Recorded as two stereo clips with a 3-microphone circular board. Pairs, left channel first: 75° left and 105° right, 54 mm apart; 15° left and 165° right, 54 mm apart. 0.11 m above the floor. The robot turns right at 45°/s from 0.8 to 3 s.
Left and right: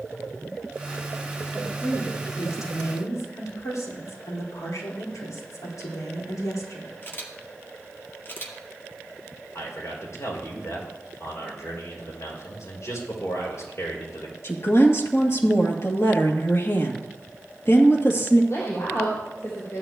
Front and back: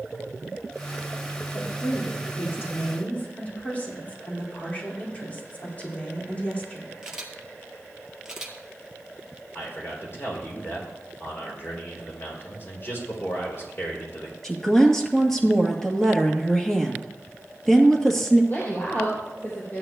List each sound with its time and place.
1.5 s a woman speaking: 10° left, 5 m; by 6.9 s 75° left, 5 m
7.0 s a camera shutter: 115° left, 1.8 m
9.6 s a man speaking: 55° left, 5 m
14.4 s a woman speaking: 95° left, 2 m
18.5 s a woman speaking: 60° left, 4 m